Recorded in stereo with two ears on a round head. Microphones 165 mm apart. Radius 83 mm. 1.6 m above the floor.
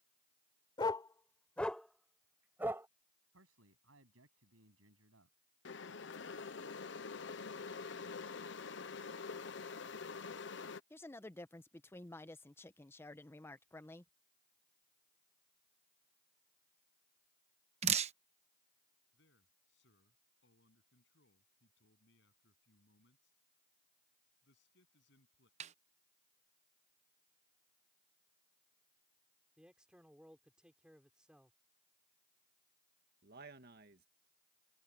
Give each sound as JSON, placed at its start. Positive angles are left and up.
{"t": 0.8, "sound": "a dog barking", "side_deg": 25}
{"t": 3.3, "sound": "a man speaking", "side_deg": -85}
{"t": 5.7, "sound": "boiling", "side_deg": 70}
{"t": 10.9, "sound": "a woman speaking", "side_deg": 15}
{"t": 17.8, "sound": "dripping", "side_deg": -35}
{"t": 19.1, "sound": "a man speaking", "side_deg": 65}
{"t": 25.6, "sound": "a snare drum", "side_deg": -40}
{"t": 29.6, "sound": "a man speaking", "side_deg": -5}
{"t": 33.2, "sound": "a man speaking", "side_deg": -55}